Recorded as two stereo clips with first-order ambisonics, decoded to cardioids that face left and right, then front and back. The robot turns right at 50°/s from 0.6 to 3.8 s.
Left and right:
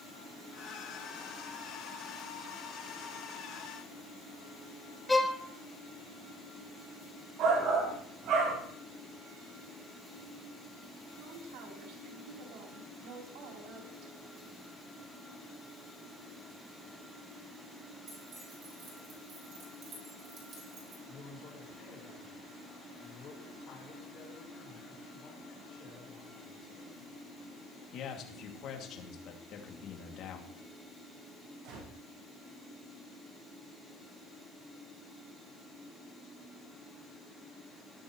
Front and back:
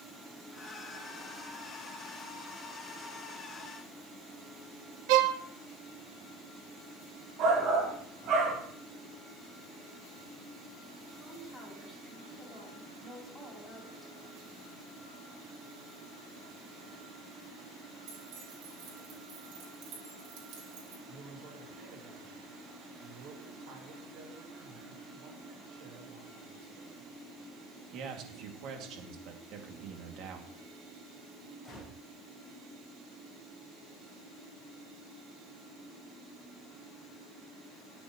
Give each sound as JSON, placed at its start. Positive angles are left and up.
{"t": 5.1, "sound": "a violin", "azimuth_deg": 175, "distance_m": 0.8}
{"t": 7.4, "sound": "a shout", "azimuth_deg": -130, "distance_m": 4.0}
{"t": 11.1, "sound": "a woman speaking", "azimuth_deg": -80, "distance_m": 3.5}
{"t": 18.1, "sound": "keys jangling", "azimuth_deg": -145, "distance_m": 5.0}
{"t": 21.1, "sound": "a man speaking", "azimuth_deg": 150, "distance_m": 8.5}
{"t": 27.9, "sound": "a man speaking", "azimuth_deg": 140, "distance_m": 2.5}
{"t": 31.6, "sound": "a gunshot", "azimuth_deg": -70, "distance_m": 8.5}